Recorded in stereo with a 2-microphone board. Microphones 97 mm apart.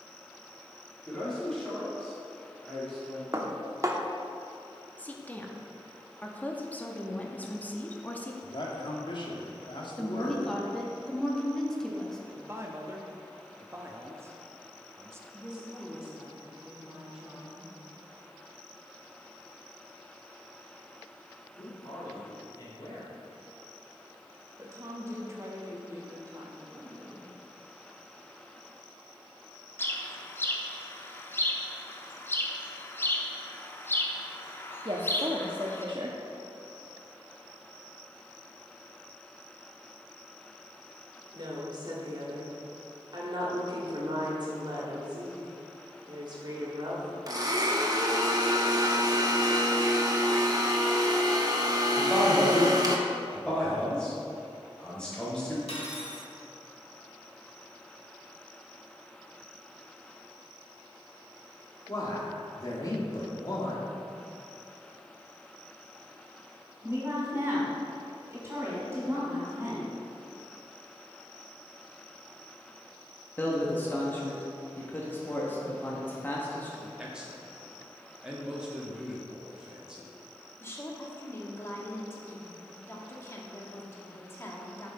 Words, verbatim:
Did I say sharks? I just Seek down. Are clothes absorbing wetness from seed or seed? That ambition. Ask the more he thought of it, the more convinced he was. Goodbye, Mother. Goodbye, Alice. This always is my job. Who are you and where? But Tom did try to give me a good time. Yes, sir, said Fisher. No, said the other. I'm not looking for mines and lead. There's greater wealth. Goodbye, Hans. Hans comes soon. Why, there ain't but one. We laugh now. Victoria did not laugh then. Filled with astonishment, he put his horse upon its fastest. Excellent. And most unbeautiful, I fancy. The short afternoon glided into evening. Doctor Kemp went over to the hotel, and Doctor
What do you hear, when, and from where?
1.1 s a man speaking: 5° left (ahead or behind), 1.9 m
3.3 s dishes clattering: 30° right (ahead or behind), 0.7 m
5.0 s a woman speaking: 15° left (ahead or behind), 0.8 m
8.4 s a man speaking: 55° left (ahead or behind), 1.3 m
10.0 s a woman speaking: 5° left (ahead or behind), 1.1 m
12.4 s a man speaking: 25° right (ahead or behind), 0.7 m
15.3 s a woman speaking: 10° right (ahead or behind), 2 m
21.6 s a man speaking: 40° left (ahead or behind), 2.5 m
24.6 s a woman speaking: 30° right (ahead or behind), 1.0 m
29.8 s a bird: 25° left (ahead or behind), 0.7 m
34.9 s a woman speaking: 50° right (ahead or behind), 0.7 m
41.3 s a woman speaking: 45° right (ahead or behind), 1.9 m
47.3 s a blender: 40° right (ahead or behind), 0.9 m
52.0 s a man speaking: 10° left (ahead or behind), 3 m
55.7 s cutlery clinking: 80° left, 1.7 m
61.9 s a man speaking: 40° left (ahead or behind), 1.5 m
66.8 s a woman speaking: 25° right (ahead or behind), 2.5 m
73.4 s a man speaking: 20° left (ahead or behind), 1.1 m
76.8 s a man speaking: 10° right (ahead or behind), 1.0 m
80.6 s a woman speaking: 25° left (ahead or behind), 1.3 m